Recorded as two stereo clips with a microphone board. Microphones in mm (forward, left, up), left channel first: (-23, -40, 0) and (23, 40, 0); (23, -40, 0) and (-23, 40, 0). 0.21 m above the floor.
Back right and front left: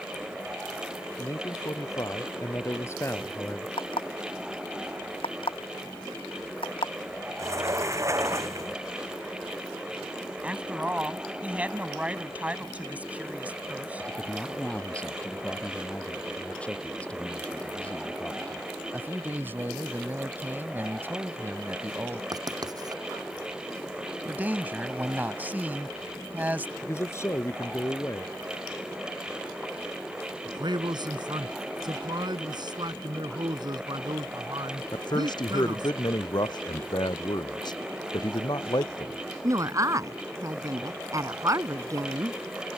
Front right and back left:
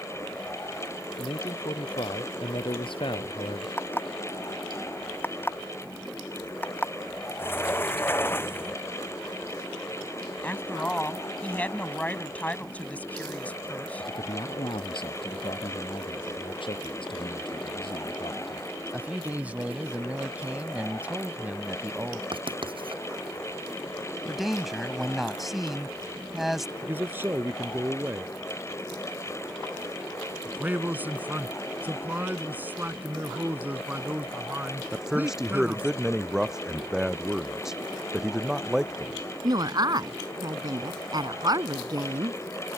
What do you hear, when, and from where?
1.2 s a man speaking: 70° right; by 3.7 s 55° right
3.8 s an alarm clock: 130° right
7.4 s a sliding door: 5° left
10.4 s a woman speaking: straight ahead
14.0 s a man speaking: 45° right
18.9 s a man speaking: 75° left
22.3 s writing: 105° left
24.2 s a man speaking: 35° left
26.8 s a man speaking: 175° right
30.4 s a man speaking: 55° left
34.9 s a man speaking: 155° right
39.4 s a woman speaking: 100° left